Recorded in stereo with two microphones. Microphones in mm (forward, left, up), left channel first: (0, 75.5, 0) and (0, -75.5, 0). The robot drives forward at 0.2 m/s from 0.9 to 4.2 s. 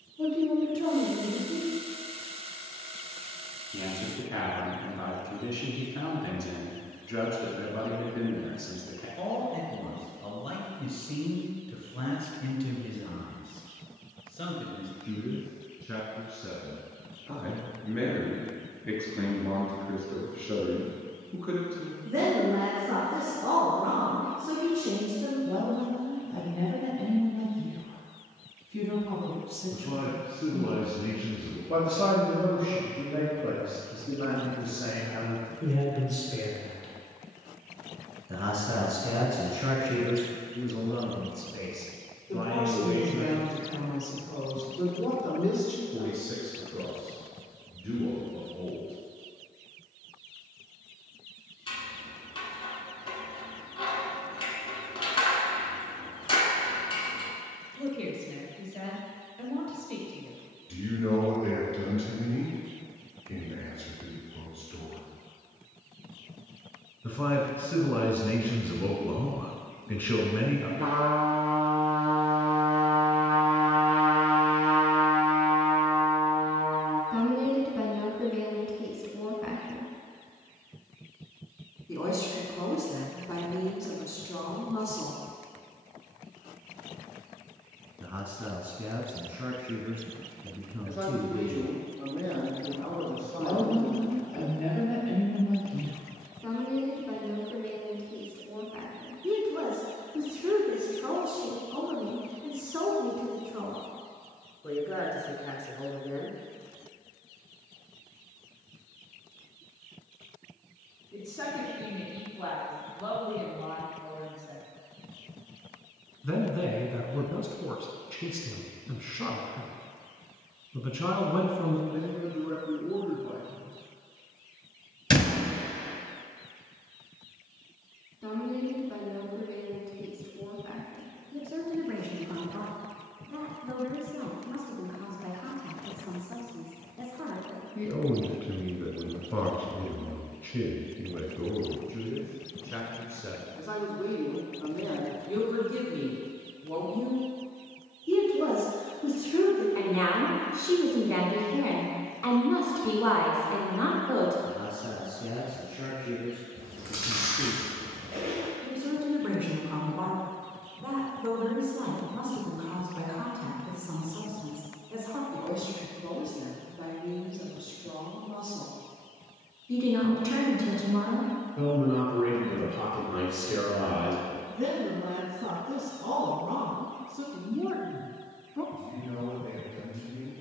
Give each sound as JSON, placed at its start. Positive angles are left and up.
{"t": 0.2, "sound": "a man speaking", "side_deg": 30, "distance_m": 2.5}
{"t": 3.7, "sound": "a man speaking", "side_deg": 30, "distance_m": 1.6}
{"t": 9.2, "sound": "a man speaking", "side_deg": 40, "distance_m": 1.6}
{"t": 15.0, "sound": "a man speaking", "side_deg": 20, "distance_m": 1.4}
{"t": 17.3, "sound": "a man speaking", "side_deg": 10, "distance_m": 1.9}
{"t": 22.0, "sound": "a woman speaking", "side_deg": -20, "distance_m": 2.0}
{"t": 25.4, "sound": "a woman speaking", "side_deg": 45, "distance_m": 2.5}
{"t": 29.7, "sound": "a man speaking", "side_deg": 40, "distance_m": 1.3}
{"t": 31.7, "sound": "a man speaking", "side_deg": 35, "distance_m": 1.8}
{"t": 35.6, "sound": "a man speaking", "side_deg": 50, "distance_m": 1.8}
{"t": 38.3, "sound": "a man speaking", "side_deg": -25, "distance_m": 1.8}
{"t": 40.5, "sound": "a man speaking", "side_deg": 25, "distance_m": 1.5}
{"t": 42.3, "sound": "a woman speaking", "side_deg": 55, "distance_m": 2.0}
{"t": 45.9, "sound": "a man speaking", "side_deg": -15, "distance_m": 1.8}
{"t": 51.7, "sound": "scissors", "side_deg": 35, "distance_m": 1.1}
{"t": 57.8, "sound": "a woman speaking", "side_deg": 45, "distance_m": 1.7}
{"t": 60.7, "sound": "a man speaking", "side_deg": 45, "distance_m": 2.5}
{"t": 67.0, "sound": "a man speaking", "side_deg": 15, "distance_m": 1.1}
{"t": 70.8, "sound": "a trumpet", "side_deg": -45, "distance_m": 1.9}
{"t": 77.1, "sound": "a woman speaking", "side_deg": 0, "distance_m": 1.1}
{"t": 81.9, "sound": "a woman speaking", "side_deg": 20, "distance_m": 1.3}
{"t": 88.0, "sound": "a man speaking", "side_deg": -15, "distance_m": 1.1}
{"t": 90.8, "sound": "a man speaking", "side_deg": 20, "distance_m": 1.6}
{"t": 93.4, "sound": "a woman speaking", "side_deg": 65, "distance_m": 2.5}
{"t": 96.4, "sound": "a woman speaking", "side_deg": 10, "distance_m": 1.4}
{"t": 99.2, "sound": "a woman speaking", "side_deg": -5, "distance_m": 1.1}
{"t": 104.6, "sound": "a woman speaking", "side_deg": 15, "distance_m": 1.0}
{"t": 111.1, "sound": "a woman speaking", "side_deg": 25, "distance_m": 1.9}
{"t": 116.2, "sound": "a man speaking", "side_deg": 15, "distance_m": 1.3}
{"t": 121.9, "sound": "a man speaking", "side_deg": 15, "distance_m": 1.2}
{"t": 125.1, "sound": "a door slam", "side_deg": 30, "distance_m": 1.3}
{"t": 128.2, "sound": "a woman speaking", "side_deg": 20, "distance_m": 1.3}
{"t": 131.3, "sound": "a woman speaking", "side_deg": -15, "distance_m": 1.6}
{"t": 137.8, "sound": "a man speaking", "side_deg": 15, "distance_m": 1.2}
{"t": 141.9, "sound": "a man speaking", "side_deg": 20, "distance_m": 1.0}
{"t": 143.6, "sound": "a man speaking", "side_deg": 20, "distance_m": 1.1}
{"t": 145.3, "sound": "a woman speaking", "side_deg": 45, "distance_m": 2.5}
{"t": 148.1, "sound": "a woman speaking", "side_deg": 40, "distance_m": 1.8}
{"t": 149.8, "sound": "a woman speaking", "side_deg": 20, "distance_m": 1.2}
{"t": 154.4, "sound": "a man speaking", "side_deg": 35, "distance_m": 1.3}
{"t": 156.6, "sound": "chewing", "side_deg": -45, "distance_m": 2.5}
{"t": 158.6, "sound": "a woman speaking", "side_deg": -10, "distance_m": 1.7}
{"t": 165.3, "sound": "a woman speaking", "side_deg": 35, "distance_m": 1.9}
{"t": 169.7, "sound": "a woman speaking", "side_deg": 25, "distance_m": 1.7}
{"t": 171.6, "sound": "a man speaking", "side_deg": 50, "distance_m": 2.5}
{"t": 174.5, "sound": "a woman speaking", "side_deg": -45, "distance_m": 1.6}
{"t": 177.3, "sound": "a woman speaking", "side_deg": 15, "distance_m": 1.1}
{"t": 178.8, "sound": "a man speaking", "side_deg": 30, "distance_m": 2.5}